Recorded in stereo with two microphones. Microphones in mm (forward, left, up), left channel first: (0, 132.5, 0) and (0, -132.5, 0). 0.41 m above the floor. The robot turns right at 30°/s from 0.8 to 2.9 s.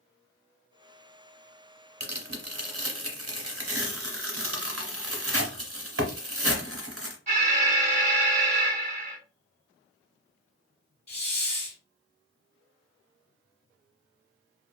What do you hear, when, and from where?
2.0 s tearing paper: 85° right, 0.7 m; by 7.2 s 60° right (ahead or behind), 0.7 m
7.3 s an alarm: 25° right (ahead or behind), 1.3 m
11.1 s a hiss: 35° left (ahead or behind), 1.5 m